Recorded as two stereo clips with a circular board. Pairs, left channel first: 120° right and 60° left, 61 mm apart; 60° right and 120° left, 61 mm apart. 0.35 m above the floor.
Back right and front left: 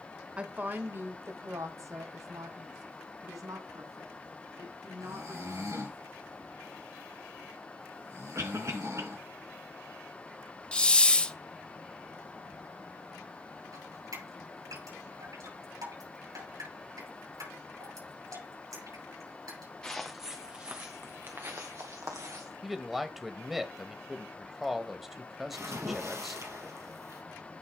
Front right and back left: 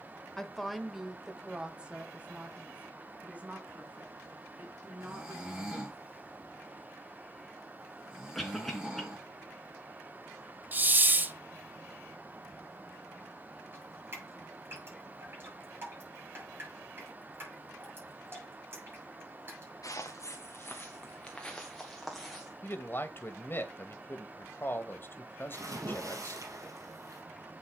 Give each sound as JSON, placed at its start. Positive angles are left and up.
{"t": 0.4, "sound": "a woman speaking", "azimuth_deg": 10, "distance_m": 1.0}
{"t": 5.0, "sound": "snoring", "azimuth_deg": 45, "distance_m": 6.5}
{"t": 8.3, "sound": "a cough", "azimuth_deg": 25, "distance_m": 3.0}
{"t": 10.7, "sound": "a hiss", "azimuth_deg": 170, "distance_m": 0.6}
{"t": 13.7, "sound": "dripping", "azimuth_deg": 70, "distance_m": 7.0}
{"t": 19.8, "sound": "footsteps", "azimuth_deg": -40, "distance_m": 1.5}
{"t": 22.6, "sound": "a man speaking", "azimuth_deg": -25, "distance_m": 1.2}
{"t": 25.5, "sound": "a splash", "azimuth_deg": 95, "distance_m": 2.5}